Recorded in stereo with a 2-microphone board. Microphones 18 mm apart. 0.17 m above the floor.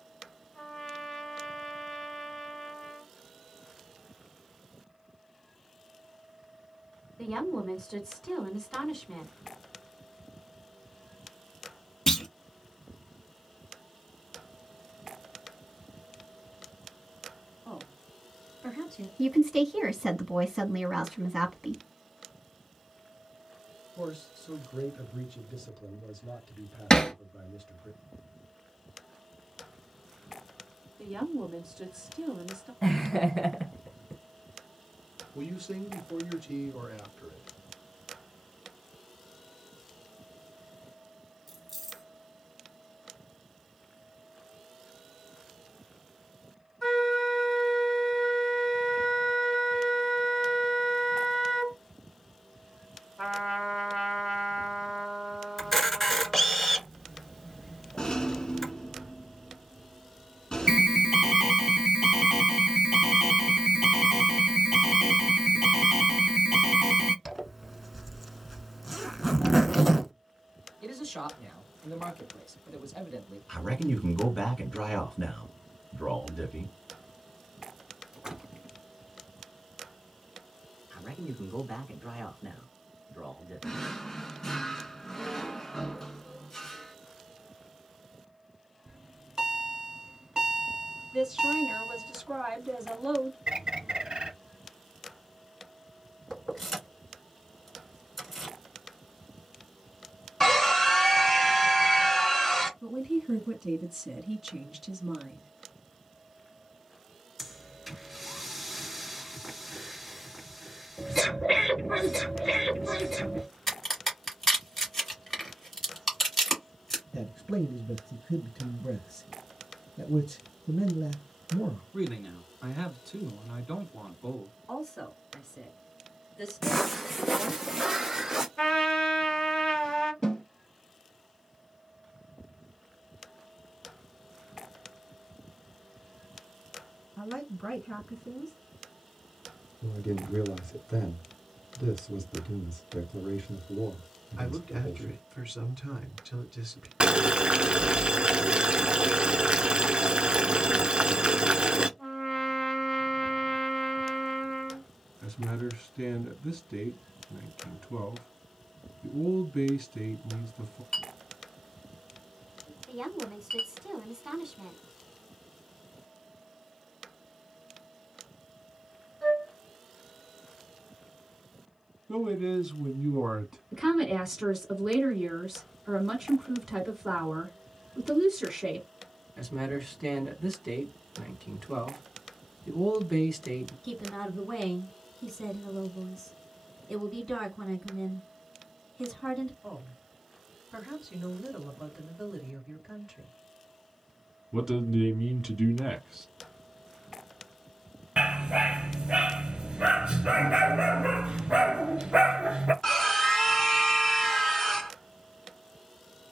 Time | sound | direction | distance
0.5 | a trumpet | 30° left (ahead or behind) | 1.4 m
7.2 | a woman speaking | 20° left (ahead or behind) | 1.6 m
12.1 | a clunk | 30° left (ahead or behind) | 0.7 m
17.6 | a woman speaking | 25° left (ahead or behind) | 1.1 m
19.2 | a woman speaking | 15° right (ahead or behind) | 1.2 m
24.0 | a man speaking | 30° left (ahead or behind) | 2 m
26.9 | hammering | 45° left (ahead or behind) | 0.7 m
31.0 | a woman speaking | 25° right (ahead or behind) | 1.5 m
32.8 | laughter | 25° left (ahead or behind) | 1.7 m
35.3 | a man speaking | 10° right (ahead or behind) | 1.5 m
41.5 | keys jangling | centre (ahead or behind) | 0.9 m
46.8 | a flute | 25° left (ahead or behind) | 0.8 m
53.2 | a trumpet | centre (ahead or behind) | 2.0 m
55.6 | a camera shutter | 20° left (ahead or behind) | 1.2 m
58.0 | a rattle | 45° left (ahead or behind) | 0.6 m
60.7 | an alarm | 25° right (ahead or behind) | 0.9 m
67.2 | a zipper | centre (ahead or behind) | 0.6 m
70.8 | a man speaking | 15° left (ahead or behind) | 1.1 m
73.5 | a man speaking | 35° left (ahead or behind) | 1.9 m
78.1 | a splash | 30° right (ahead or behind) | 1.5 m
80.9 | a man speaking | 5° left (ahead or behind) | 1.8 m
83.6 | a drawer | 25° left (ahead or behind) | 0.7 m
88.9 | a bell | 40° right (ahead or behind) | 1.3 m
91.1 | a woman speaking | 20° right (ahead or behind) | 1.8 m
93.5 | a bird | 60° right (ahead or behind) | 1.1 m
96.3 | keys jangling | 10° left (ahead or behind) | 1.5 m
100.4 | a scream | 25° left (ahead or behind) | 1.5 m
102.8 | a woman speaking | centre (ahead or behind) | 1.4 m
107.4 | breathing | 10° left (ahead or behind) | 1.8 m
113.7 | a crack | 15° left (ahead or behind) | 1.7 m
117.1 | a man speaking | 20° left (ahead or behind) | 1.8 m
121.9 | a man speaking | 10° left (ahead or behind) | 1.3 m
124.7 | a woman speaking | 30° left (ahead or behind) | 1.4 m
126.6 | footsteps | 20° left (ahead or behind) | 0.5 m
128.6 | a trumpet | 45° left (ahead or behind) | 1.7 m
130.2 | a snare drum | 40° left (ahead or behind) | 1.0 m
137.2 | a woman speaking | 25° left (ahead or behind) | 1.6 m
139.8 | a man speaking | 30° left (ahead or behind) | 1.7 m
144.4 | a man speaking | 5° right (ahead or behind) | 1.9 m
147.0 | boiling | 60° right (ahead or behind) | 0.5 m
152.0 | a trumpet | 5° left (ahead or behind) | 0.6 m
155.2 | a man speaking | 30° left (ahead or behind) | 1.6 m
160.9 | a clink | 40° left (ahead or behind) | 1.0 m
162.9 | a woman speaking | 25° right (ahead or behind) | 1.2 m
169.2 | a flute | 20° left (ahead or behind) | 0.7 m
172.1 | a man speaking | 35° right (ahead or behind) | 1.3 m
173.7 | a woman speaking | centre (ahead or behind) | 1.7 m
179.4 | a man speaking | 20° left (ahead or behind) | 1.0 m
183.8 | a woman speaking | 30° left (ahead or behind) | 2.0 m
189.6 | a woman speaking | 5° right (ahead or behind) | 2.0 m
194.5 | a man speaking | 15° right (ahead or behind) | 1.5 m
198.2 | a dog barking | 65° right (ahead or behind) | 1.0 m
202.8 | a scream | 30° left (ahead or behind) | 1.4 m